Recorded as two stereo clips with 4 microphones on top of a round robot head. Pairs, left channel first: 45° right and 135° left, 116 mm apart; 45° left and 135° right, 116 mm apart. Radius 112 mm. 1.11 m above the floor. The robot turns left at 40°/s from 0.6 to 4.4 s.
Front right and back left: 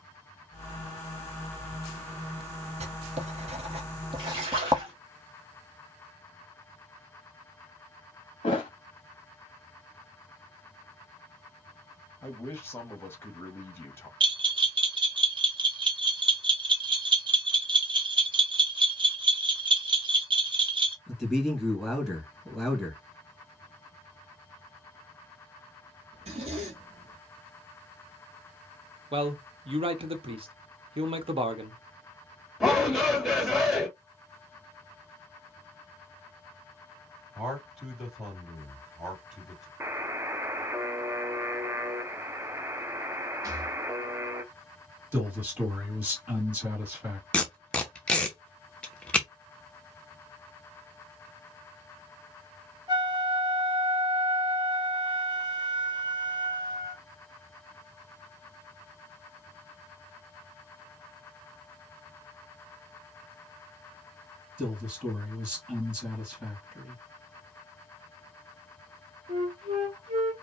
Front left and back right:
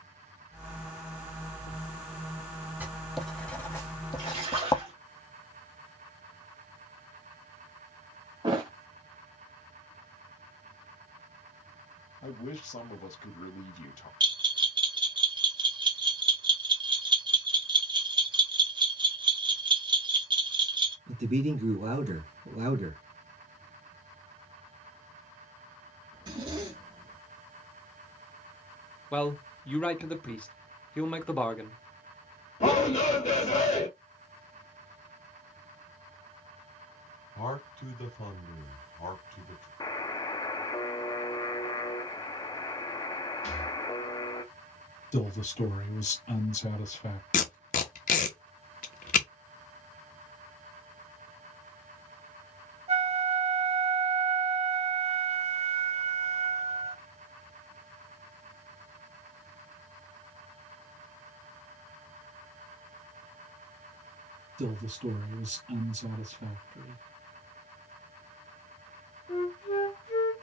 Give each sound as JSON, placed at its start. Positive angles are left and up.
{"t": 2.8, "sound": "writing", "azimuth_deg": 150, "distance_m": 1.0}
{"t": 4.2, "sound": "a splash", "azimuth_deg": -170, "distance_m": 1.9}
{"t": 8.4, "sound": "a thud", "azimuth_deg": -90, "distance_m": 0.6}
{"t": 12.2, "sound": "a man speaking", "azimuth_deg": 25, "distance_m": 1.5}
{"t": 14.2, "sound": "a bell", "azimuth_deg": 180, "distance_m": 1.2}
{"t": 21.1, "sound": "a man speaking", "azimuth_deg": -135, "distance_m": 1.9}
{"t": 26.1, "sound": "a zipper", "azimuth_deg": 170, "distance_m": 0.8}
{"t": 29.1, "sound": "a man speaking", "azimuth_deg": 120, "distance_m": 1.1}
{"t": 32.6, "sound": "a shout", "azimuth_deg": 45, "distance_m": 2.5}
{"t": 37.4, "sound": "a man speaking", "azimuth_deg": 50, "distance_m": 2.5}
{"t": 39.8, "sound": "a buzzer", "azimuth_deg": 75, "distance_m": 0.7}
{"t": 43.4, "sound": "a rattle", "azimuth_deg": 75, "distance_m": 0.6}
{"t": 45.1, "sound": "a man speaking", "azimuth_deg": 60, "distance_m": 2.5}
{"t": 47.3, "sound": "tape being pulled", "azimuth_deg": 35, "distance_m": 0.6}
{"t": 52.9, "sound": "a flute", "azimuth_deg": -170, "distance_m": 1.3}
{"t": 64.6, "sound": "a man speaking", "azimuth_deg": -140, "distance_m": 1.9}
{"t": 69.3, "sound": "a flute", "azimuth_deg": 90, "distance_m": 1.2}